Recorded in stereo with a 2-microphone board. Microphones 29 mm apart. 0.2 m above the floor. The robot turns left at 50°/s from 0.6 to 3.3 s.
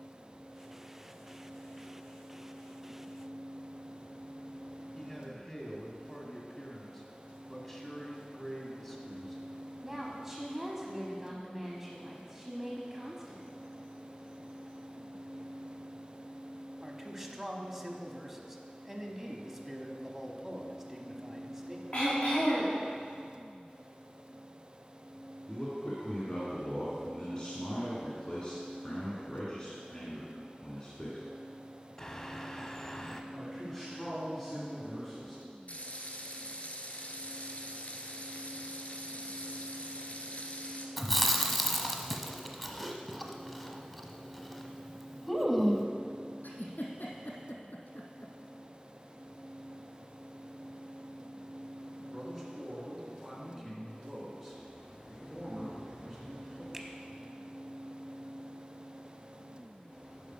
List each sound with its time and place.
5.0 s a man speaking: 5° left (ahead or behind), 1.5 m
9.8 s a woman speaking: 15° right (ahead or behind), 1.0 m
16.8 s a man speaking: 15° right (ahead or behind), 1.0 m
21.9 s throat clearing: 30° left (ahead or behind), 3.5 m
25.5 s a man speaking: 25° left (ahead or behind), 1.9 m
32.0 s a bird: 15° left (ahead or behind), 0.6 m
33.3 s a man speaking: 5° left (ahead or behind), 2 m
35.7 s frying: 50° left (ahead or behind), 1.0 m
41.0 s chewing: centre (ahead or behind), 0.9 m
46.4 s a giggle: 85° left, 1.3 m
52.0 s a man speaking: 15° right (ahead or behind), 2.5 m
56.7 s a finger snap: 10° right (ahead or behind), 0.8 m